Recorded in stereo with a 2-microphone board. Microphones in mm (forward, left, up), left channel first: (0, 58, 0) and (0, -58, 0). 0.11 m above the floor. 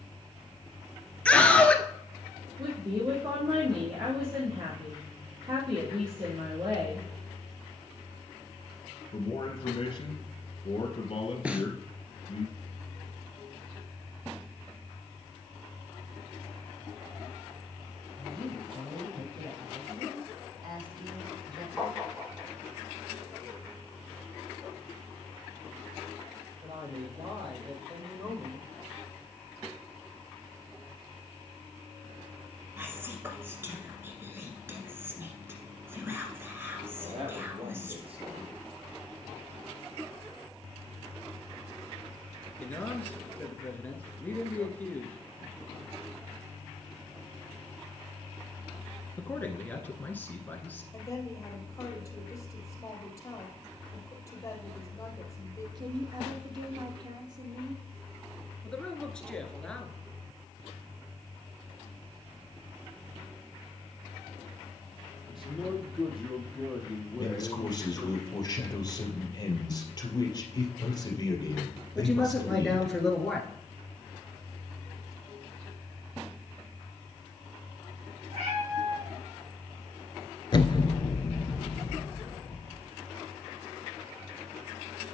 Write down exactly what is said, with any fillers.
With Bewick on my knee, I was unhappy, happy at least in my way. For more information or to volunteer, you I may die at any moment. My secrets do get leaked and sneaked throughout the house in countless. None, said the president. Leave him be accused. Accordingly, I took my seat by his side. And then we had him carted to a distant small hotel and put to bed with his nuggets and big. Can you ever forgive my parents and me? Well, the room looks cheerful now. It's no good you're going away. Various courses will foreshadow certain ends to which, if persevered in, but you mustn't lie down for a little while.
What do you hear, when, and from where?
1.2 s a scream: 10° left (ahead or behind), 1.4 m
2.6 s a woman speaking: 40° right (ahead or behind), 3 m
9.1 s a man speaking: 50° left (ahead or behind), 2 m
11.4 s a snare drum: 10° right (ahead or behind), 0.7 m
18.2 s a woman speaking: 40° right (ahead or behind), 5 m
21.8 s tapping: 5° right (ahead or behind), 3 m
26.6 s a woman speaking: 45° right (ahead or behind), 3.5 m
32.8 s whispering: 20° right (ahead or behind), 1.7 m
37.0 s a man speaking: 55° right (ahead or behind), 3 m
42.6 s a man speaking: 15° left (ahead or behind), 1.2 m
49.2 s a man speaking: 15° left (ahead or behind), 1.2 m
50.9 s a woman speaking: 25° left (ahead or behind), 3 m
55.8 s a woman speaking: 40° right (ahead or behind), 1.4 m
58.6 s a man speaking: 10° left (ahead or behind), 1.4 m
65.3 s a man speaking: 5° right (ahead or behind), 3 m
67.2 s a man speaking: 35° left (ahead or behind), 2.5 m
72.0 s a man speaking: centre (ahead or behind), 1.5 m
78.3 s a cat meowing: 60° right (ahead or behind), 3.5 m
80.5 s an explosion: 45° left (ahead or behind), 0.6 m